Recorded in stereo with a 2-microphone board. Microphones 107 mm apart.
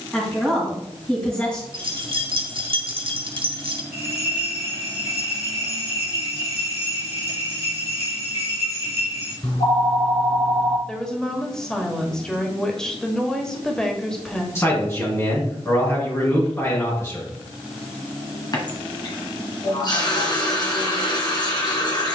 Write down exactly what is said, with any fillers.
After all, he possessed... There was a moment's silence during which the noise of the banker's pen... Silence, young man, or I'll have you removed by an officer.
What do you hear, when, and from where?
0.1 s a woman speaking: 10° left (ahead or behind), 2.5 m
1.7 s keys jangling: 50° right (ahead or behind), 1.5 m
3.9 s a bell: 75° left (ahead or behind), 4 m
9.4 s a phone ringing: 45° left (ahead or behind), 2.0 m
10.9 s a woman speaking: 5° left (ahead or behind), 1.3 m
14.6 s a man speaking: 25° left (ahead or behind), 2.5 m
18.5 s a running tap: 40° left (ahead or behind), 2 m